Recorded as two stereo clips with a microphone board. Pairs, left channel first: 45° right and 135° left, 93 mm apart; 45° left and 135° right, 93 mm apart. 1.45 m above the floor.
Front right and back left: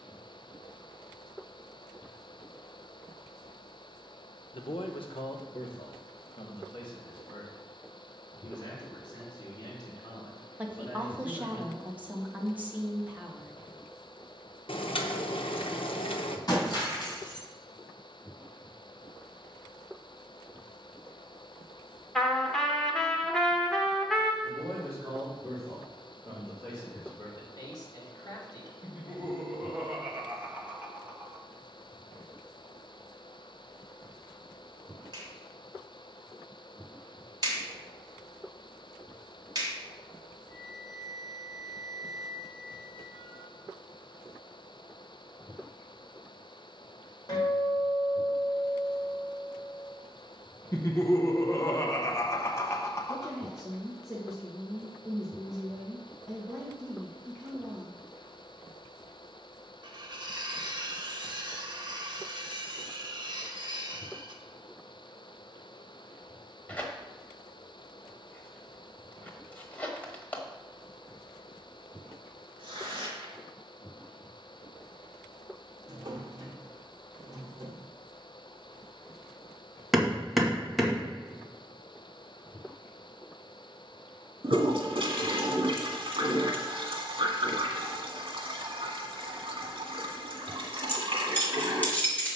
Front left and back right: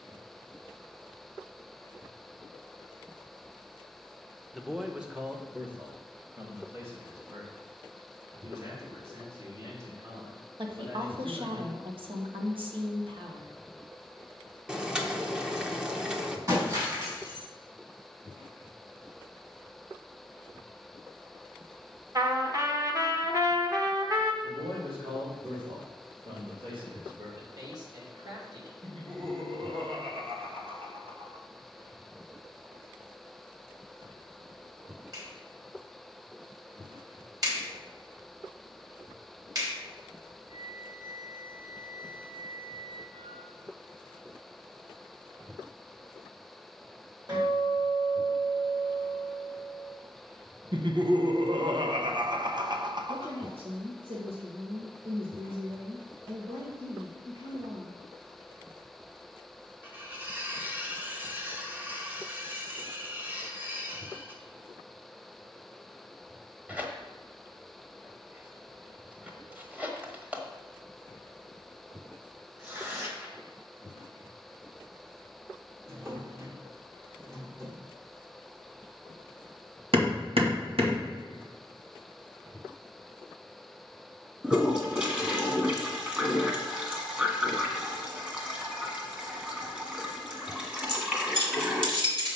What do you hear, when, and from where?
4.5 s a man speaking: 45° right, 0.9 m; by 11.6 s 85° right, 4.5 m
10.6 s a woman speaking: 155° right, 1.5 m
14.7 s boiling: 55° right, 0.9 m
16.5 s breaking glass: 90° right, 3.5 m
22.1 s a trumpet: 130° right, 1.3 m
24.4 s a man speaking: 140° right, 3.5 m
27.4 s a man speaking: 90° right, 2.5 m
28.8 s laughter: 150° right, 1.8 m
35.1 s a clap: straight behind, 3 m
40.5 s a flute: 130° right, 3.5 m
47.3 s a guitar: 95° right, 3.5 m
50.7 s laughter: 105° right, 0.7 m
53.1 s a woman speaking: 140° right, 1.5 m
59.8 s cutlery clinking: 160° left, 1.1 m
66.7 s tearing paper: 90° right, 1.3 m
72.6 s tearing paper: 160° left, 2 m
75.8 s a drawer: 170° left, 1.7 m
79.9 s hammering: 140° right, 1.9 m
84.4 s a toilet flushing: 150° left, 1.7 m
90.9 s keys jangling: 120° right, 2.5 m